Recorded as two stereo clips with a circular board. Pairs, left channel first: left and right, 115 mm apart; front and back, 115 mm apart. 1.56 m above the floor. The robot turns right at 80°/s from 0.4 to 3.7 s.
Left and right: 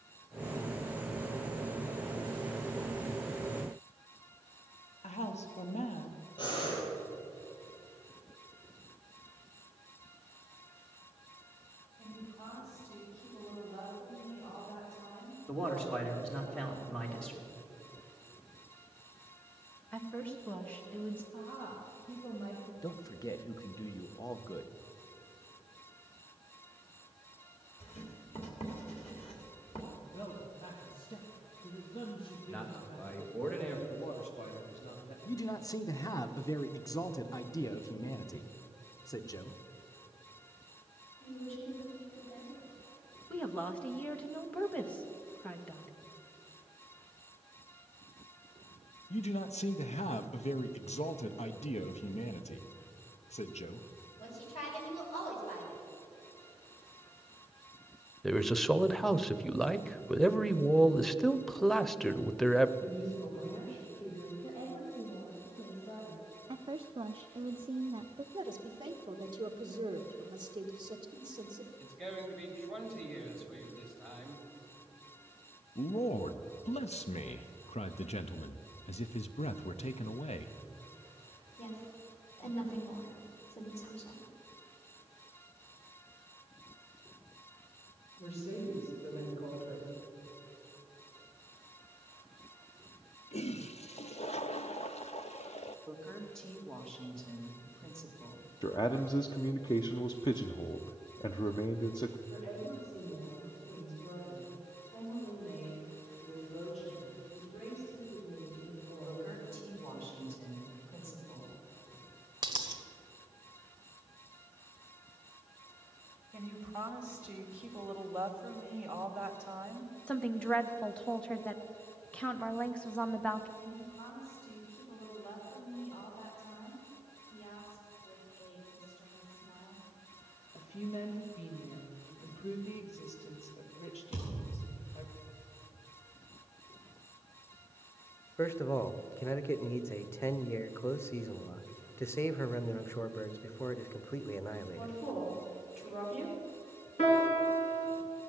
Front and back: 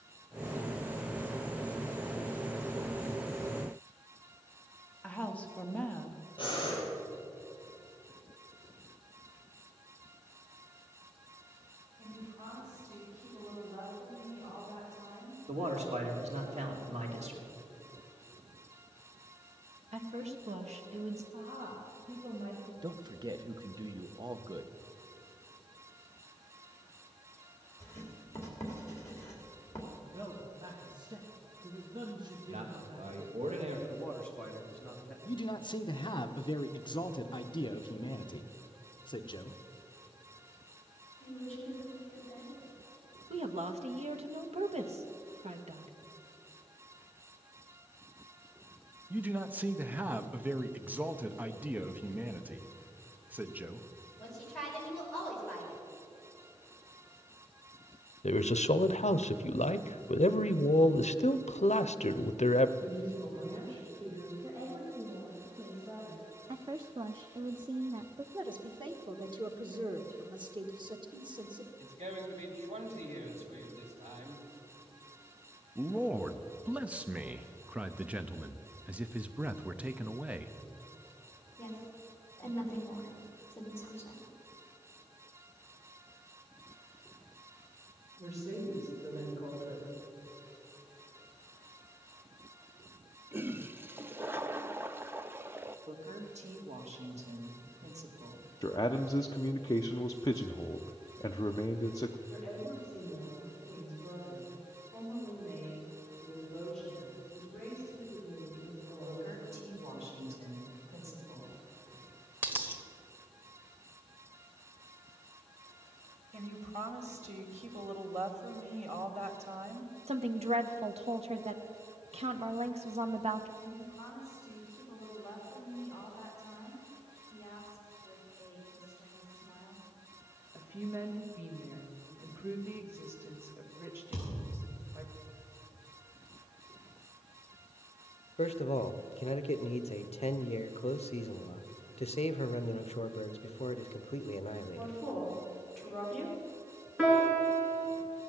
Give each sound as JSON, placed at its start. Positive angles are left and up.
{"t": 5.0, "sound": "a woman speaking", "azimuth_deg": 80, "distance_m": 1.0}
{"t": 6.4, "sound": "breathing", "azimuth_deg": 45, "distance_m": 7.5}
{"t": 12.0, "sound": "a woman speaking", "azimuth_deg": 125, "distance_m": 7.5}
{"t": 15.5, "sound": "a man speaking", "azimuth_deg": 170, "distance_m": 3.0}
{"t": 19.9, "sound": "a woman speaking", "azimuth_deg": 165, "distance_m": 1.6}
{"t": 21.3, "sound": "a woman speaking", "azimuth_deg": 145, "distance_m": 2.5}
{"t": 22.8, "sound": "a man speaking", "azimuth_deg": 140, "distance_m": 0.7}
{"t": 27.8, "sound": "writing", "azimuth_deg": 65, "distance_m": 3.0}
{"t": 29.9, "sound": "a man speaking", "azimuth_deg": 130, "distance_m": 2.5}
{"t": 32.5, "sound": "a man speaking", "azimuth_deg": 170, "distance_m": 1.5}
{"t": 33.9, "sound": "a man speaking", "azimuth_deg": 80, "distance_m": 2.0}
{"t": 35.2, "sound": "a man speaking", "azimuth_deg": 35, "distance_m": 0.7}
{"t": 41.2, "sound": "a woman speaking", "azimuth_deg": 80, "distance_m": 7.0}
{"t": 43.3, "sound": "a woman speaking", "azimuth_deg": 165, "distance_m": 1.4}
{"t": 49.1, "sound": "a man speaking", "azimuth_deg": 105, "distance_m": 0.8}
{"t": 54.2, "sound": "a woman speaking", "azimuth_deg": 85, "distance_m": 5.5}
{"t": 58.2, "sound": "a man speaking", "azimuth_deg": 5, "distance_m": 0.6}
{"t": 62.8, "sound": "a woman speaking", "azimuth_deg": 130, "distance_m": 7.0}
{"t": 64.4, "sound": "a woman speaking", "azimuth_deg": 120, "distance_m": 3.5}
{"t": 66.5, "sound": "a woman speaking", "azimuth_deg": -135, "distance_m": 0.6}
{"t": 68.3, "sound": "a woman speaking", "azimuth_deg": -135, "distance_m": 1.4}
{"t": 71.8, "sound": "a man speaking", "azimuth_deg": 175, "distance_m": 3.0}
{"t": 75.8, "sound": "a man speaking", "azimuth_deg": 100, "distance_m": 0.6}
{"t": 81.6, "sound": "a woman speaking", "azimuth_deg": 70, "distance_m": 3.5}
{"t": 88.2, "sound": "a woman speaking", "azimuth_deg": 115, "distance_m": 5.5}
{"t": 93.3, "sound": "a toilet flushing", "azimuth_deg": 110, "distance_m": 0.6}
{"t": 95.9, "sound": "a woman speaking", "azimuth_deg": 175, "distance_m": 2.5}
{"t": 98.6, "sound": "a man speaking", "azimuth_deg": 50, "distance_m": 0.6}
{"t": 102.3, "sound": "a woman speaking", "azimuth_deg": 80, "distance_m": 6.0}
{"t": 109.0, "sound": "a woman speaking", "azimuth_deg": 155, "distance_m": 5.0}
{"t": 112.4, "sound": "a dropped coin", "azimuth_deg": -115, "distance_m": 1.3}
{"t": 116.3, "sound": "a woman speaking", "azimuth_deg": -170, "distance_m": 2.0}
{"t": 120.1, "sound": "a woman speaking", "azimuth_deg": 170, "distance_m": 1.1}
{"t": 123.6, "sound": "a woman speaking", "azimuth_deg": 65, "distance_m": 3.0}
{"t": 130.5, "sound": "a woman speaking", "azimuth_deg": 110, "distance_m": 2.0}
{"t": 134.1, "sound": "a thud", "azimuth_deg": 105, "distance_m": 7.0}
{"t": 138.4, "sound": "a man speaking", "azimuth_deg": 20, "distance_m": 0.7}
{"t": 144.8, "sound": "a woman speaking", "azimuth_deg": 85, "distance_m": 5.0}
{"t": 147.0, "sound": "a piano", "azimuth_deg": 95, "distance_m": 4.5}